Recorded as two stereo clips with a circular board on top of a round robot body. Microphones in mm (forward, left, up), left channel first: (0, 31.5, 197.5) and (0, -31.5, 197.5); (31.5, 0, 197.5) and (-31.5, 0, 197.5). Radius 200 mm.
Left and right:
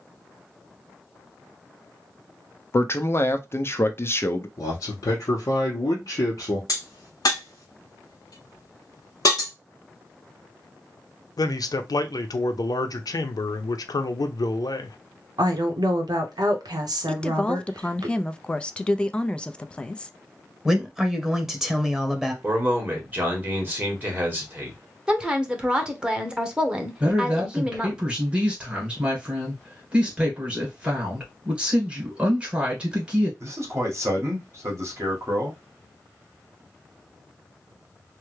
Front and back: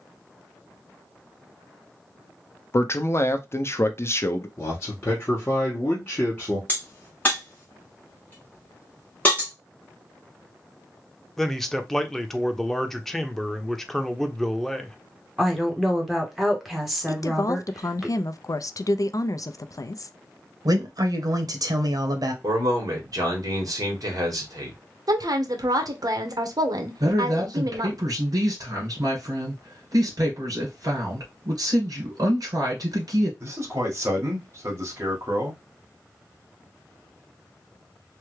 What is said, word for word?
Bertram laughed and shrugged his shoulders. Lots of petrified wood chips will... Then he stepped lightly toward the larger chamber in which Colonel Woodville lay. I don't know about outcasts, said Robert. It devolved upon him, of course, to do the honors of the place. When are you going to tell me all about... For a moment, John Dean seemed to hesitate. Sometimes the parotid glands are swollen. Better that than papers in these times, my friend. These papers, if found, would send you untried to the guillotine. This is quite sudden, said the Scarecrow.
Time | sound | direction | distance
2.7 | a man speaking | 45° left | 0.8 m
4.6 | a man speaking | 65° left | 0.8 m
6.7 | a crack | 65° left | 0.5 m
11.4 | a man speaking | 85° left | 0.7 m
15.4 | a woman speaking | 95° right | 1.0 m
17.1 | a woman speaking | 15° left | 0.6 m
20.6 | a man speaking | 175° right | 1.1 m
22.4 | a man speaking | 155° right | 1.6 m
25.1 | a woman speaking | 170° right | 1.0 m
27.0 | a woman speaking | 165° right | 1.9 m
33.4 | a man speaking | 135° right | 1.8 m